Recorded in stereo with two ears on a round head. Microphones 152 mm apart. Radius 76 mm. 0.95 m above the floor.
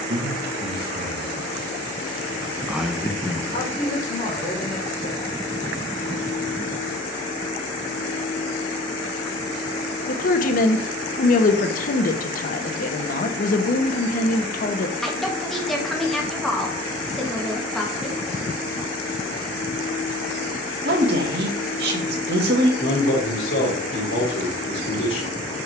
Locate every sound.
0.1 s a man speaking: 70° right (ahead or behind), 1.9 m; by 3.4 s 25° left (ahead or behind), 0.8 m
3.5 s a woman speaking: 45° left (ahead or behind), 3 m
10.1 s a woman speaking: 50° left (ahead or behind), 0.7 m
15.0 s a woman speaking: centre (ahead or behind), 1.4 m
20.9 s a woman speaking: 65° right (ahead or behind), 1.7 m
22.8 s a man speaking: 75° left (ahead or behind), 2.5 m